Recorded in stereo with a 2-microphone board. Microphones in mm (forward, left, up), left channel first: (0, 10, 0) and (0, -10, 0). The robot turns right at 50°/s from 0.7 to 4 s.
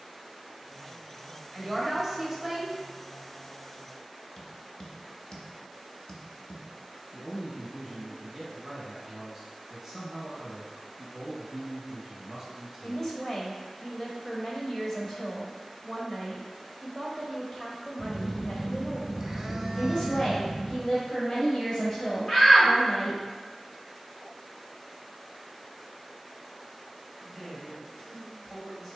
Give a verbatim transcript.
And your house, he explained? The only conclusion we can get right at now is that somehow or other, the old human creature must be tamed. In this way, he lived for many years until, one night, he thought that he would count the money he had hidden away. In this way, he lived for many years until, Ow! one night,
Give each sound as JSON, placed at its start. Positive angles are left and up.
{"t": 1.5, "sound": "a woman speaking", "side_deg": -25, "distance_m": 1.0}
{"t": 4.4, "sound": "tapping", "side_deg": 40, "distance_m": 0.7}
{"t": 7.1, "sound": "a man speaking", "side_deg": -15, "distance_m": 1.4}
{"t": 12.8, "sound": "a woman speaking", "side_deg": 30, "distance_m": 1.0}
{"t": 18.0, "sound": "a phone buzzing", "side_deg": -20, "distance_m": 0.6}
{"t": 19.8, "sound": "a woman speaking", "side_deg": 45, "distance_m": 1.2}
{"t": 22.3, "sound": "a shout", "side_deg": 25, "distance_m": 1.0}
{"t": 27.2, "sound": "a man speaking", "side_deg": 15, "distance_m": 1.2}